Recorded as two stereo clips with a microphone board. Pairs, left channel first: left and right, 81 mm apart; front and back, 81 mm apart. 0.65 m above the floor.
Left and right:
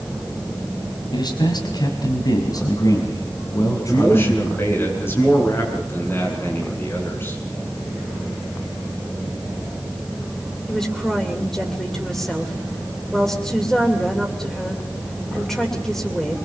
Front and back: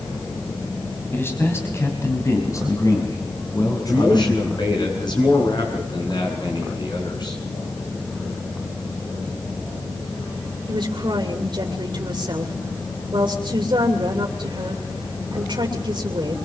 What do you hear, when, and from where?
1.1 s a man speaking: 65° left, 4 m; by 4.6 s 40° left, 6 m
3.9 s a man speaking: 30° left, 8.5 m
10.7 s a woman speaking: 175° left, 3 m